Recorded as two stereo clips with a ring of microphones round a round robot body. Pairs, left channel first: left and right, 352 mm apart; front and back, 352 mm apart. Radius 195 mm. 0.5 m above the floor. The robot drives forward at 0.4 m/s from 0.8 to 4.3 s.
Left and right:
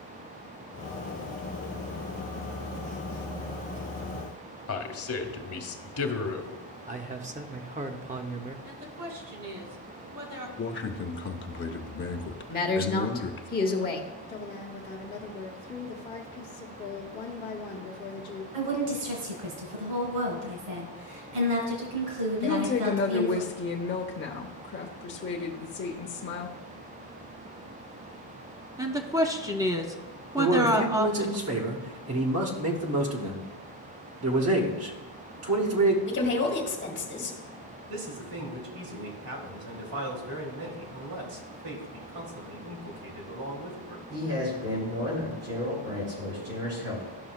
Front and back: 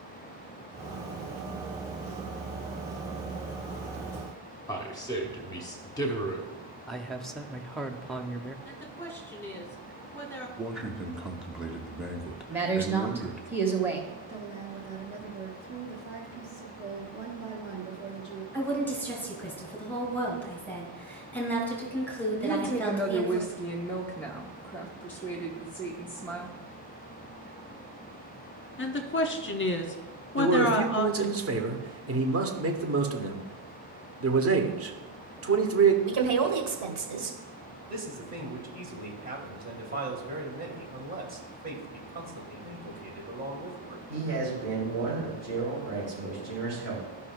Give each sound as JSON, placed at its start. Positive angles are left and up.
{"t": 4.7, "sound": "a man speaking", "azimuth_deg": 75, "distance_m": 1.2}
{"t": 6.9, "sound": "a man speaking", "azimuth_deg": -85, "distance_m": 0.6}
{"t": 8.7, "sound": "a woman speaking", "azimuth_deg": -80, "distance_m": 2.0}
{"t": 10.6, "sound": "a man speaking", "azimuth_deg": 95, "distance_m": 0.8}
{"t": 12.5, "sound": "a woman speaking", "azimuth_deg": 105, "distance_m": 1.0}
{"t": 14.3, "sound": "a woman speaking", "azimuth_deg": 125, "distance_m": 1.1}
{"t": 18.5, "sound": "a woman speaking", "azimuth_deg": -85, "distance_m": 2.5}
{"t": 22.4, "sound": "a woman speaking", "azimuth_deg": 80, "distance_m": 0.8}
{"t": 28.8, "sound": "a woman speaking", "azimuth_deg": -15, "distance_m": 0.9}
{"t": 30.4, "sound": "a man speaking", "azimuth_deg": -135, "distance_m": 1.4}
{"t": 36.0, "sound": "a woman speaking", "azimuth_deg": 150, "distance_m": 1.8}
{"t": 37.9, "sound": "a man speaking", "azimuth_deg": -115, "distance_m": 2.5}
{"t": 44.1, "sound": "a man speaking", "azimuth_deg": -140, "distance_m": 3.5}